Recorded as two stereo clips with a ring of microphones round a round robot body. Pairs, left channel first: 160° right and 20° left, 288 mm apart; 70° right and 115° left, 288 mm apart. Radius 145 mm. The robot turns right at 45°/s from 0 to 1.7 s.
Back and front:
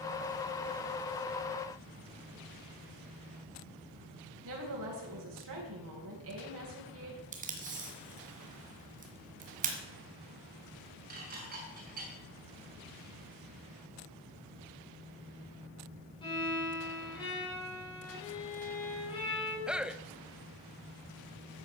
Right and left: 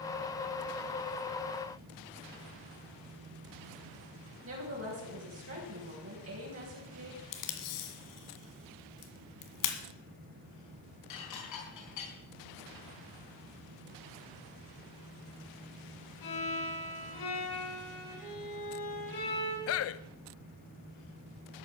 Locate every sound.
4.4 s a woman speaking: 65° left, 4 m
7.3 s tape being pulled: 40° right, 1.9 m
11.1 s dishes clattering: 40° right, 4 m
16.2 s a violin: 85° right, 6.5 m
19.7 s a man speaking: 65° right, 0.6 m